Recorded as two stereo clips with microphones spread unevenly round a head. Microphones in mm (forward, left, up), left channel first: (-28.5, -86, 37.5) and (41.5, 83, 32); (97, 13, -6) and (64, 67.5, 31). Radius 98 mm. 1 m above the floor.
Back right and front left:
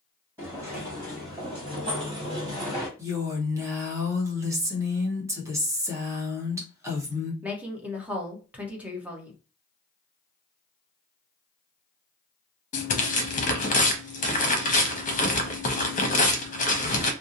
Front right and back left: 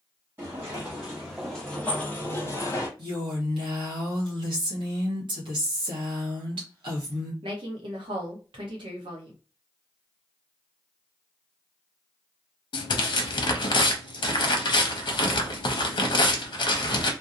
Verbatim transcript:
You're now listening to the sound of Making in the Whole twenty-two volume.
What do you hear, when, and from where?
0.4 s footsteps: 145° left, 1.6 m; by 2.9 s straight ahead, 1.3 m
3.0 s a woman speaking: 140° left, 0.9 m
7.4 s a woman speaking: 145° left, 0.8 m
12.7 s tearing paper: 60° right, 0.5 m